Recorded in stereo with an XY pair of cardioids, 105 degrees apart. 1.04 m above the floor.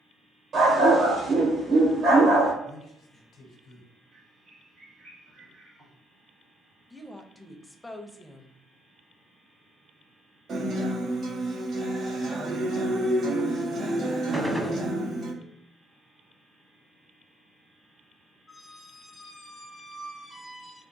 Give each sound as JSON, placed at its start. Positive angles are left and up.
{"t": 0.5, "sound": "a dog barking", "azimuth_deg": -60, "distance_m": 1.7}
{"t": 2.6, "sound": "a man speaking", "azimuth_deg": 70, "distance_m": 0.8}
{"t": 4.1, "sound": "a bird", "azimuth_deg": -40, "distance_m": 1.6}
{"t": 6.9, "sound": "a woman speaking", "azimuth_deg": 10, "distance_m": 0.6}
{"t": 10.5, "sound": "a guitar", "azimuth_deg": -55, "distance_m": 1.8}
{"t": 14.3, "sound": "a gunshot", "azimuth_deg": 0, "distance_m": 0.8}
{"t": 18.5, "sound": "a squeak", "azimuth_deg": 15, "distance_m": 0.6}